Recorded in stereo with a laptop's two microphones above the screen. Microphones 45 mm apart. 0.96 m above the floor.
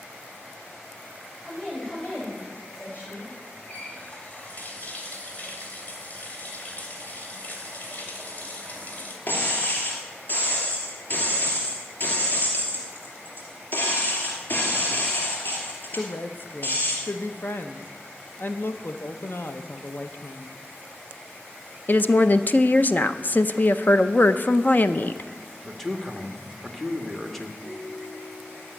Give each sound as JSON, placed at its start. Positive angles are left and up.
{"t": 1.4, "sound": "a woman speaking", "side_deg": 20, "distance_m": 5.0}
{"t": 3.7, "sound": "a running tap", "side_deg": 35, "distance_m": 3.0}
{"t": 9.3, "sound": "breaking glass", "side_deg": 45, "distance_m": 2.5}
{"t": 16.0, "sound": "a woman speaking", "side_deg": 50, "distance_m": 0.8}
{"t": 21.9, "sound": "a woman speaking", "side_deg": 40, "distance_m": 0.5}
{"t": 25.6, "sound": "a man speaking", "side_deg": 5, "distance_m": 1.8}
{"t": 27.6, "sound": "a ringtone", "side_deg": 65, "distance_m": 3.5}